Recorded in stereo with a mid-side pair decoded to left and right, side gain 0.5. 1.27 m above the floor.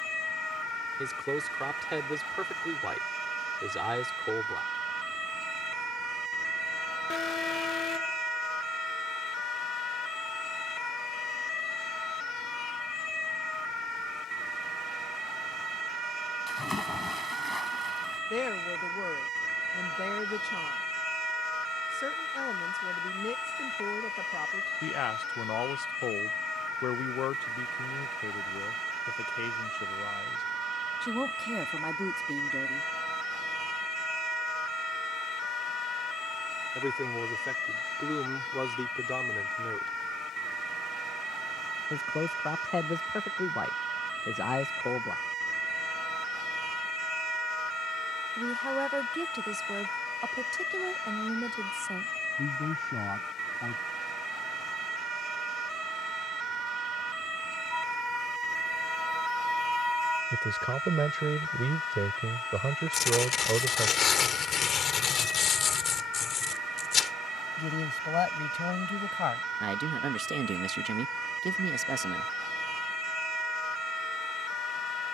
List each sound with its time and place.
1.0 s a man speaking: 5° right
7.1 s an alarm: 45° left
16.5 s a splash: 25° left
18.3 s a woman speaking: 40° left
24.8 s a man speaking: 70° left
31.0 s a woman speaking: 5° left
36.8 s a man speaking: 15° left
41.9 s a man speaking: 35° left
48.4 s a woman speaking: 20° right
52.4 s a man speaking: 40° left
57.7 s a flute: 5° left
60.3 s a man speaking: 40° right
62.9 s tearing paper: 45° left
67.6 s a man speaking: 65° left
69.6 s a man speaking: 55° right